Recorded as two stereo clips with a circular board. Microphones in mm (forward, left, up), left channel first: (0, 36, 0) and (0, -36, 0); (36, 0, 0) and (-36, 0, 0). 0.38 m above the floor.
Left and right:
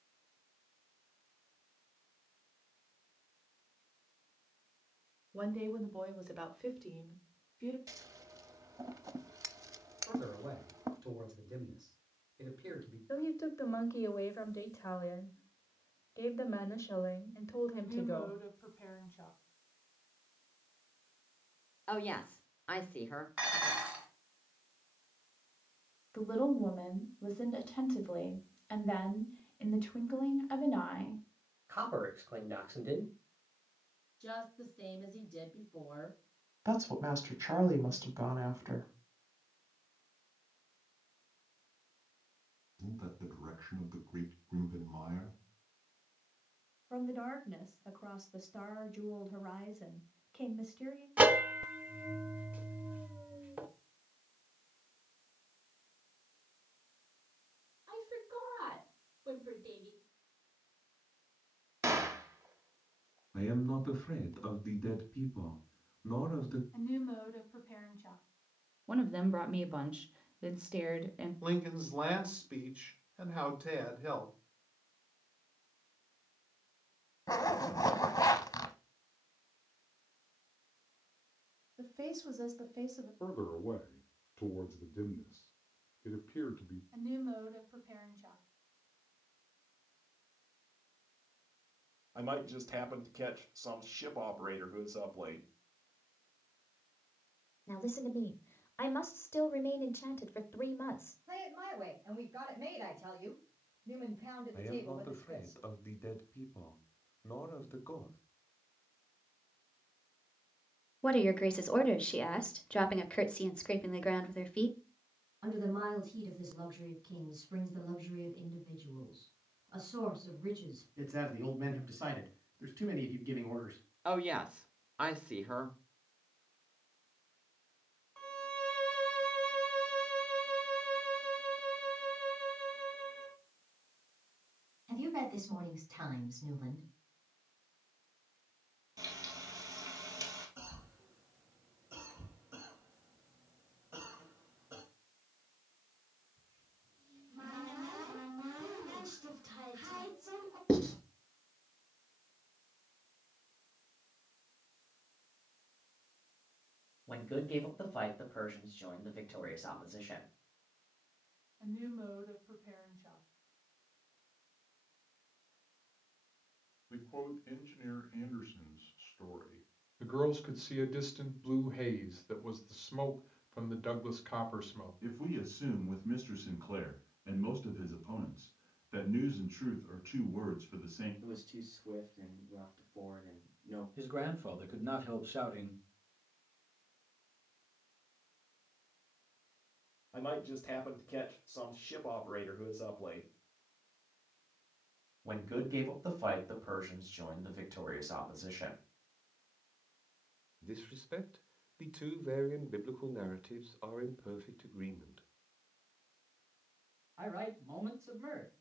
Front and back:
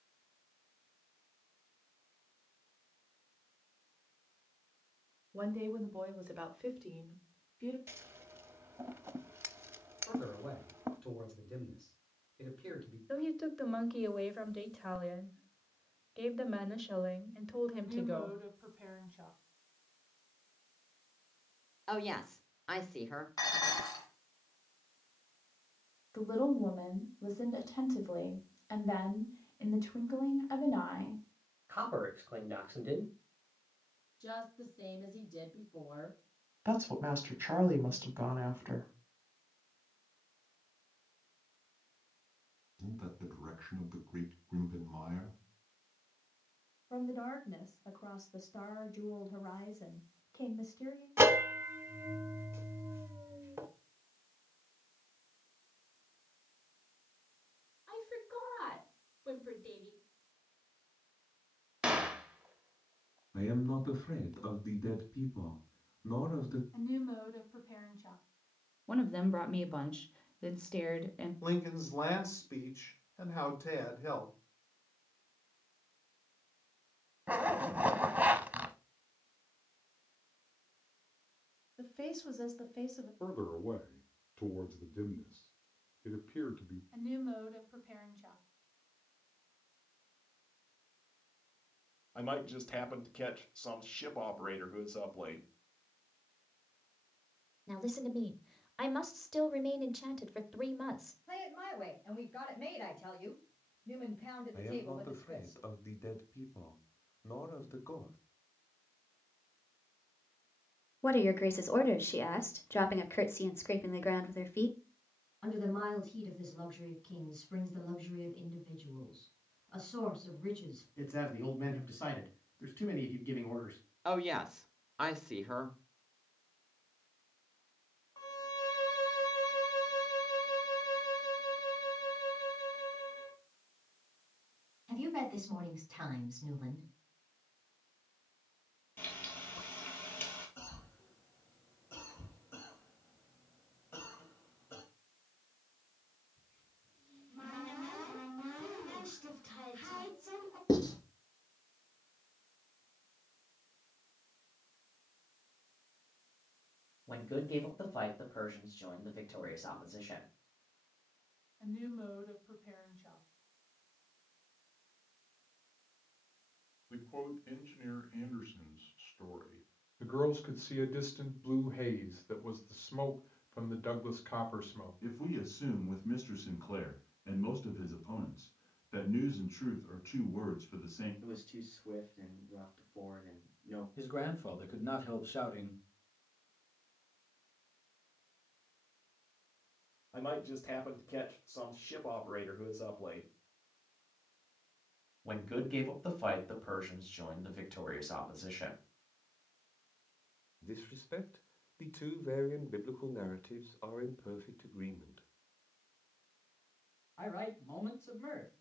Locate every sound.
5.3 s a woman speaking: 140° right, 2 m; by 7.8 s 40° left, 1.6 m
7.9 s scissors: 125° right, 0.6 m
10.1 s a man speaking: 80° right, 4.5 m
13.1 s a woman speaking: 90° left, 1.0 m
17.7 s a woman speaking: 115° left, 1.2 m
21.9 s a woman speaking: 80° left, 1.0 m
23.4 s dishes clattering: 20° right, 2.5 m
26.1 s a woman speaking: 15° left, 2 m
31.7 s a man speaking: 125° right, 1.9 m
34.2 s a woman speaking: 15° left, 4 m
36.6 s a woman speaking: 125° right, 2 m
42.8 s a man speaking: 100° right, 4 m
46.9 s a woman speaking: 5° right, 1.9 m
51.2 s a bell: 145° right, 0.5 m
57.9 s a woman speaking: 80° right, 4.5 m
61.8 s a gunshot: 110° right, 1.0 m
63.3 s a man speaking: straight ahead, 4 m
66.7 s a woman speaking: 30° left, 2.5 m
68.9 s a woman speaking: 55° right, 0.9 m
71.4 s a man speaking: 25° right, 2 m
77.3 s a zipper: 110° left, 0.8 m
81.8 s a woman speaking: 80° right, 1.9 m
83.2 s a man speaking: 60° left, 1.1 m
86.9 s a woman speaking: 95° right, 1.9 m
92.2 s a man speaking: 75° right, 1.5 m
97.7 s a woman speaking: 95° left, 1.1 m
101.3 s a woman speaking: 75° right, 2.5 m
104.5 s a man speaking: 40° left, 1.2 m
111.0 s a woman speaking: 25° left, 1.1 m
115.4 s a woman speaking: 80° right, 5 m
121.0 s a man speaking: 55° right, 3 m
124.0 s a woman speaking: 115° right, 0.8 m
128.2 s a violin: 15° left, 1.0 m
134.9 s a woman speaking: 100° right, 3 m
139.0 s frying: 60° right, 1.7 m
140.6 s a cough: 50° right, 2.5 m
146.4 s a cupboard door: 75° right, 4.5 m
150.7 s writing: 10° left, 2.0 m
157.1 s a man speaking: 20° left, 2 m
161.6 s a woman speaking: 75° right, 2 m
166.9 s a man speaking: 45° left, 2.5 m
170.0 s a man speaking: 10° right, 1.7 m
175.0 s a man speaking: 45° right, 3 m
181.2 s a man speaking: 75° right, 4 m
184.0 s a man speaking: 45° right, 1.5 m
190.1 s a man speaking: 30° left, 1.3 m
195.2 s a man speaking: 80° right, 2.5 m
200.6 s a man speaking: 30° right, 0.9 m
207.2 s a man speaking: 50° right, 3.5 m